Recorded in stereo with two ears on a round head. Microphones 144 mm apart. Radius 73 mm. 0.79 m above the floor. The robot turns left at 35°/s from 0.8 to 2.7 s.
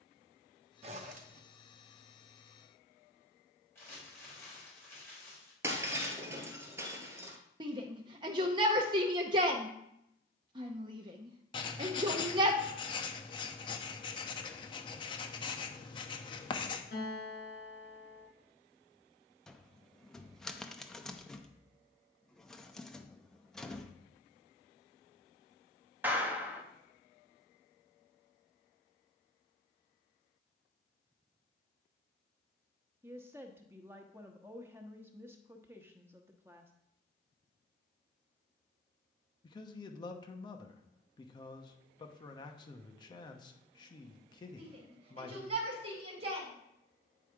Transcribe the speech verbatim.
Leaving, and you'll never see me again! I'm leaving, and you'll never... He is said to be like one of O. Henry's misquotations of the class. Because he had loved her mother. Because, but for an accident of chance, she, Kitty, might... And you'll never see me again!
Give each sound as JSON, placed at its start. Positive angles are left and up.
{"t": 0.8, "sound": "a zipper", "side_deg": -40, "distance_m": 0.8}
{"t": 3.8, "sound": "crumpling", "side_deg": 15, "distance_m": 4.5}
{"t": 5.6, "sound": "breaking glass", "side_deg": -15, "distance_m": 1.5}
{"t": 7.6, "sound": "a shout", "side_deg": -30, "distance_m": 0.7}
{"t": 11.5, "sound": "writing", "side_deg": 30, "distance_m": 0.8}
{"t": 16.9, "sound": "a guitar", "side_deg": 65, "distance_m": 4.5}
{"t": 19.5, "sound": "a cupboard door", "side_deg": 5, "distance_m": 0.6}
{"t": 26.0, "sound": "a clap", "side_deg": -10, "distance_m": 1.1}
{"t": 33.0, "sound": "a woman speaking", "side_deg": -15, "distance_m": 0.9}
{"t": 39.4, "sound": "a man speaking", "side_deg": 30, "distance_m": 1.0}
{"t": 44.6, "sound": "a shout", "side_deg": -40, "distance_m": 3.0}